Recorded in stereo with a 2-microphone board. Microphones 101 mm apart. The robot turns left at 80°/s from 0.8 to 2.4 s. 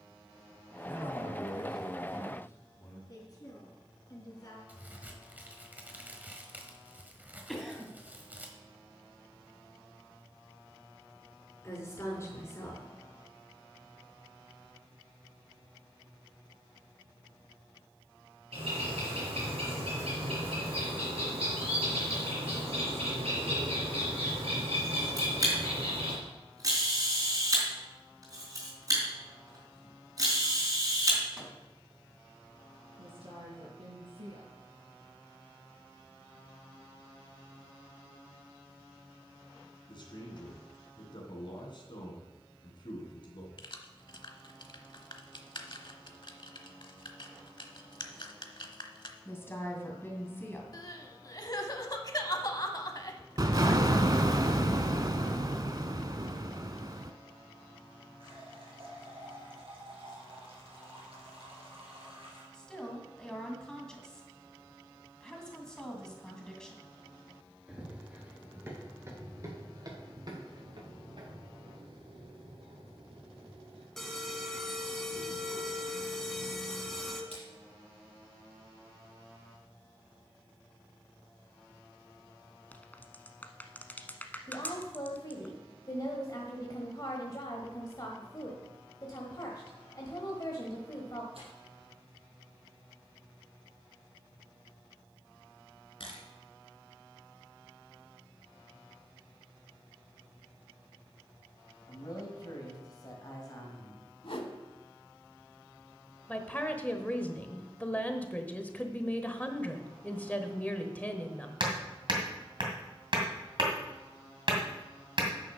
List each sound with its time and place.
0.8 s a man speaking: 160° left, 1.7 m; by 3.0 s 35° left, 1.7 m
3.1 s a woman speaking: 40° left (ahead or behind), 3.5 m
4.7 s a crack: 20° right (ahead or behind), 1.4 m
7.5 s a cough: centre (ahead or behind), 2.5 m
11.6 s a woman speaking: 30° left (ahead or behind), 4.5 m
18.5 s a bird: 80° right, 5 m
25.2 s a camera shutter: 40° right (ahead or behind), 3.5 m
31.4 s a microwave: 10° right (ahead or behind), 2 m
33.0 s a woman speaking: 75° right (ahead or behind), 5.5 m
39.9 s a man speaking: 55° left (ahead or behind), 3 m
43.6 s keys jangling: 55° left (ahead or behind), 1.0 m
49.2 s a woman speaking: 25° left (ahead or behind), 2 m
50.7 s crying: 40° left (ahead or behind), 0.9 m
53.4 s an explosion: 45° right (ahead or behind), 0.6 m
58.2 s a running tap: 70° right (ahead or behind), 3.5 m
62.5 s a woman speaking: 5° left (ahead or behind), 2 m
67.7 s running footsteps: 10° right (ahead or behind), 3 m; by 73.9 s 80° right, 4.5 m
74.0 s an alarm: 5° left (ahead or behind), 1.6 m
77.3 s a splash: 75° right (ahead or behind), 5.5 m
82.7 s a crack: 20° left (ahead or behind), 0.9 m
84.5 s a woman speaking: 40° left (ahead or behind), 1.2 m
91.3 s tearing paper: 80° right, 5 m
96.0 s a camera shutter: 65° left (ahead or behind), 1.9 m
101.9 s a man speaking: 45° left (ahead or behind), 2 m
104.2 s a whoosh: 65° left (ahead or behind), 1.0 m
106.3 s a woman speaking: 15° left (ahead or behind), 0.9 m
111.6 s hammering: 55° right (ahead or behind), 2 m